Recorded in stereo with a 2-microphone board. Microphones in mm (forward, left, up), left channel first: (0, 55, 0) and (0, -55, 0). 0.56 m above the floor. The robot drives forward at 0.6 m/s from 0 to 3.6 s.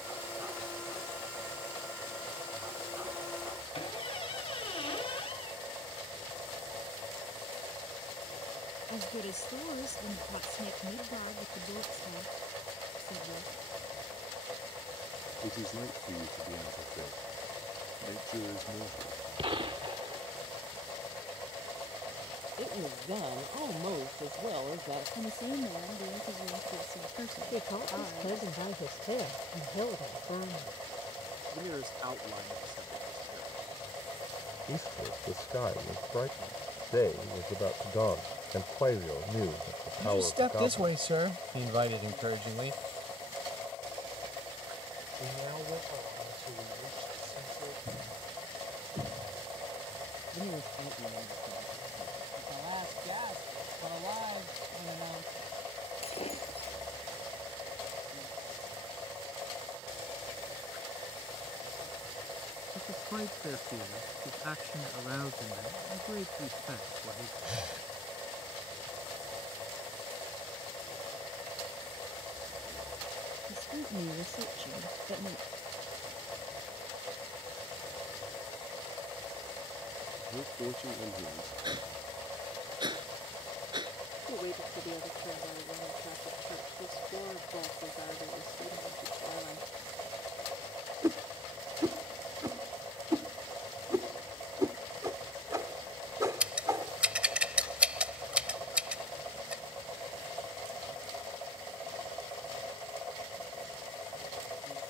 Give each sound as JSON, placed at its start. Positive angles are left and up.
{"t": 3.7, "sound": "a squeak", "side_deg": 55}
{"t": 8.9, "sound": "a woman speaking", "side_deg": 85}
{"t": 15.4, "sound": "a man speaking", "side_deg": 35}
{"t": 19.4, "sound": "a gunshot", "side_deg": -55}
{"t": 22.6, "sound": "a woman speaking", "side_deg": -60}
{"t": 25.1, "sound": "a woman speaking", "side_deg": 35}
{"t": 27.5, "sound": "a woman speaking", "side_deg": 70}
{"t": 31.5, "sound": "a man speaking", "side_deg": -45}
{"t": 34.7, "sound": "a man speaking", "side_deg": 30}
{"t": 40.0, "sound": "a man speaking", "side_deg": -55}
{"t": 45.2, "sound": "a man speaking", "side_deg": -60}
{"t": 47.9, "sound": "a thud", "side_deg": -75}
{"t": 50.3, "sound": "a man speaking", "side_deg": 80}
{"t": 52.4, "sound": "a woman speaking", "side_deg": -55}
{"t": 56.0, "sound": "breaking glass", "side_deg": 70}
{"t": 62.8, "sound": "a man speaking", "side_deg": -5}
{"t": 67.4, "sound": "breathing", "side_deg": -10}
{"t": 73.5, "sound": "a woman speaking", "side_deg": -85}
{"t": 80.2, "sound": "a man speaking", "side_deg": 0}
{"t": 81.6, "sound": "a whoosh", "side_deg": -45}
{"t": 84.3, "sound": "a woman speaking", "side_deg": 45}
{"t": 91.0, "sound": "a whoosh", "side_deg": -30}
{"t": 96.4, "sound": "scissors", "side_deg": -10}